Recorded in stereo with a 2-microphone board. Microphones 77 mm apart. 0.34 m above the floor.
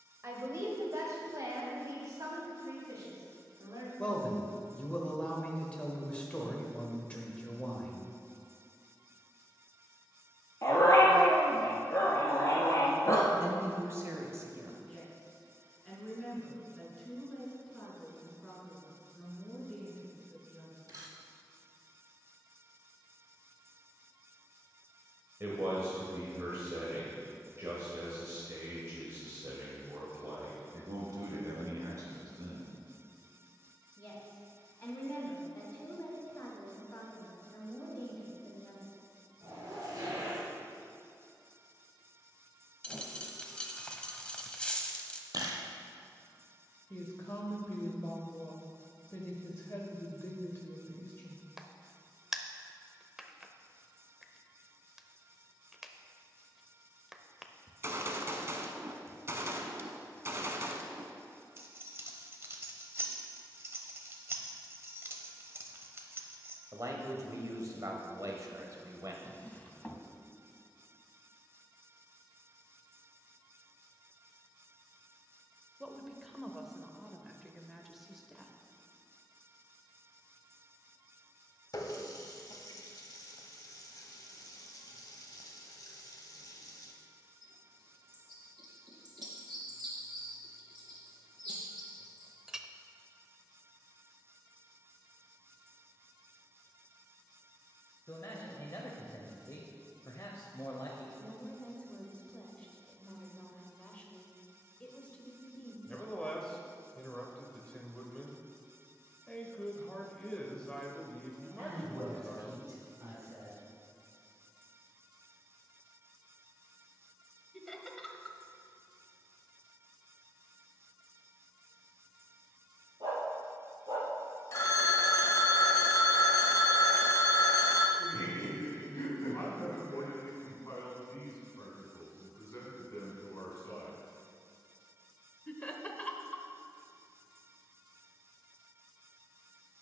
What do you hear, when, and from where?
0.2 s a woman speaking: 35° right (ahead or behind), 1.7 m; by 3.9 s 55° right (ahead or behind), 4 m
4.0 s a man speaking: 15° left (ahead or behind), 1.5 m
10.6 s a dog barking: 40° left (ahead or behind), 2 m
13.4 s a woman speaking: 35° right (ahead or behind), 1.2 m
14.8 s a woman speaking: 5° left (ahead or behind), 3.5 m
20.9 s a camera shutter: 45° right (ahead or behind), 1.9 m
25.4 s a man speaking: 40° right (ahead or behind), 1.7 m
30.7 s a man speaking: 50° right (ahead or behind), 2.5 m
34.0 s a woman speaking: 25° left (ahead or behind), 2 m
39.4 s a zipper: 55° right (ahead or behind), 3.5 m
42.8 s a dropped coin: 15° left (ahead or behind), 0.9 m
45.3 s a camera shutter: 55° right (ahead or behind), 1.5 m
46.9 s a woman speaking: 35° left (ahead or behind), 1.1 m
51.6 s a crack: 5° right (ahead or behind), 0.7 m
57.7 s a gunshot: 35° right (ahead or behind), 0.8 m
61.6 s keys jangling: 35° right (ahead or behind), 1.0 m
66.7 s a man speaking: 45° right (ahead or behind), 1.4 m
69.2 s a drawer: 20° left (ahead or behind), 0.9 m
75.8 s a woman speaking: 5° right (ahead or behind), 0.9 m
81.7 s a running tap: 50° left (ahead or behind), 1.1 m
87.4 s a bird: 70° right (ahead or behind), 3.5 m
92.5 s a clink: 5° right (ahead or behind), 0.5 m
98.1 s a man speaking: 40° left (ahead or behind), 1.1 m
101.2 s a woman speaking: 15° left (ahead or behind), 1.4 m
105.9 s a man speaking: 10° left (ahead or behind), 1.0 m
111.6 s a man speaking: 40° right (ahead or behind), 3.5 m
117.5 s laughter: 5° left (ahead or behind), 1.3 m
123.0 s a dog barking: 60° right (ahead or behind), 3 m
124.5 s a phone ringing: 40° left (ahead or behind), 0.9 m
128.0 s laughter: 60° left (ahead or behind), 1.8 m
129.3 s a man speaking: 40° left (ahead or behind), 2.5 m
135.5 s laughter: 20° left (ahead or behind), 0.9 m